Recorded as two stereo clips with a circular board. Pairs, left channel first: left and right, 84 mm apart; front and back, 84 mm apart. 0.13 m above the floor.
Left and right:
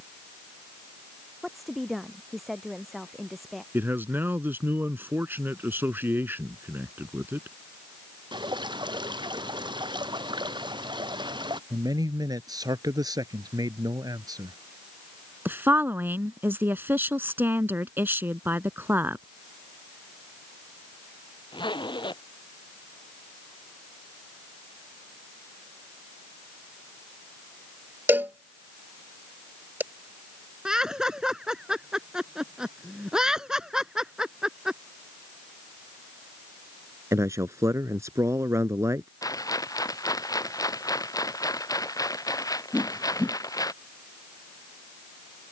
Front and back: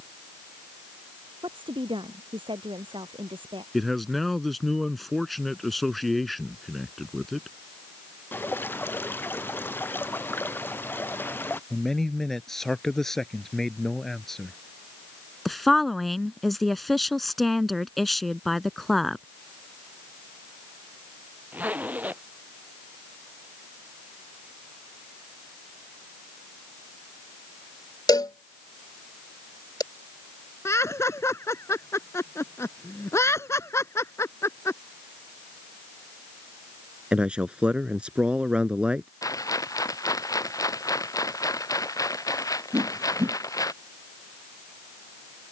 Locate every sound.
1.4 s a woman speaking: straight behind
3.7 s a man speaking: 85° right
8.3 s dripping: 65° right
11.7 s a man speaking: 85° right
15.4 s a woman speaking: 85° right
21.5 s a zipper: 110° left
28.1 s a cowbell: 25° right
30.6 s laughter: 15° right
37.1 s a man speaking: 110° right
39.2 s a rattle: 45° left
42.7 s a whoosh: 145° left